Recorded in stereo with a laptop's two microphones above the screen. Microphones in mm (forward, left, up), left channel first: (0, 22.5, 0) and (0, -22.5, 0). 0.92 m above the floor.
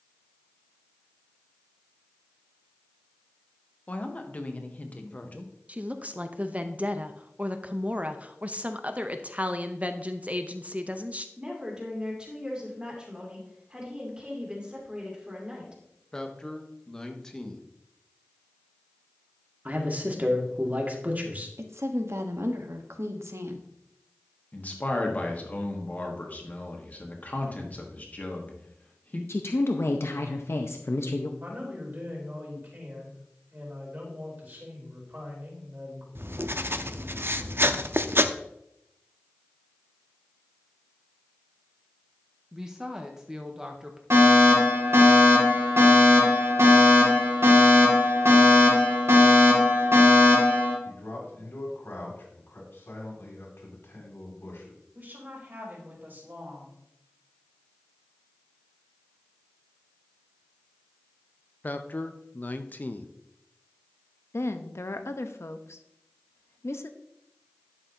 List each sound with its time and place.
3.9 s a woman speaking: 35° left (ahead or behind), 0.9 m
5.7 s a woman speaking: 35° right (ahead or behind), 0.6 m
11.4 s a woman speaking: 25° right (ahead or behind), 2.5 m
16.1 s a man speaking: 10° left (ahead or behind), 1.3 m
19.6 s a man speaking: 40° right (ahead or behind), 1.9 m
21.6 s a woman speaking: 75° right (ahead or behind), 1.1 m
24.5 s a man speaking: 40° left (ahead or behind), 1.3 m
29.3 s a woman speaking: 65° left (ahead or behind), 0.6 m
31.4 s a man speaking: 45° right (ahead or behind), 3 m
36.1 s writing: 55° right (ahead or behind), 0.5 m
42.5 s a woman speaking: 10° right (ahead or behind), 0.7 m
44.1 s a fire alarm: 70° right (ahead or behind), 3.5 m
50.9 s a man speaking: 65° left (ahead or behind), 2 m
55.0 s a woman speaking: 45° right (ahead or behind), 3.5 m
61.6 s a man speaking: 40° left (ahead or behind), 0.6 m
64.3 s a woman speaking: 70° left (ahead or behind), 0.7 m